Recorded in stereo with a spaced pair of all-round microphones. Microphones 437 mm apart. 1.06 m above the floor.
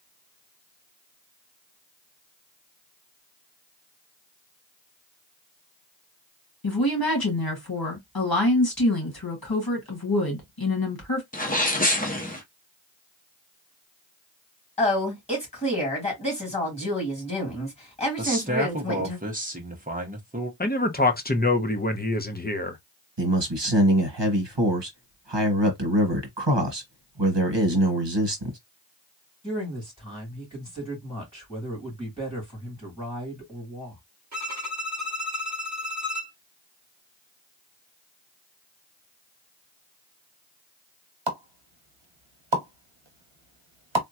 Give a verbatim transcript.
If we imagine, therefore, a lion stealing through a covert of wood in an imperfect... Oh, it's clear that this is all Julia's doings, ever a since staff Ruth of went office to... signifying authority. I never talks to nobody when he isn't here. They must be sending a heavy force higher up the river to cross, where there is no resistance. During this time, he considered much whether it would be better for him to ride or walk.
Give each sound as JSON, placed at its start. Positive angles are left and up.
{"t": 6.6, "sound": "a woman speaking", "side_deg": 50, "distance_m": 1.9}
{"t": 11.3, "sound": "a sneeze", "side_deg": 20, "distance_m": 0.7}
{"t": 14.8, "sound": "a woman speaking", "side_deg": 15, "distance_m": 2.5}
{"t": 18.2, "sound": "a man speaking", "side_deg": -20, "distance_m": 0.8}
{"t": 20.6, "sound": "a man speaking", "side_deg": 20, "distance_m": 0.7}
{"t": 23.2, "sound": "a man speaking", "side_deg": -65, "distance_m": 1.2}
{"t": 29.4, "sound": "a woman speaking", "side_deg": 15, "distance_m": 2.5}
{"t": 34.3, "sound": "a violin", "side_deg": -35, "distance_m": 1.0}
{"t": 41.3, "sound": "a pop", "side_deg": -70, "distance_m": 1.0}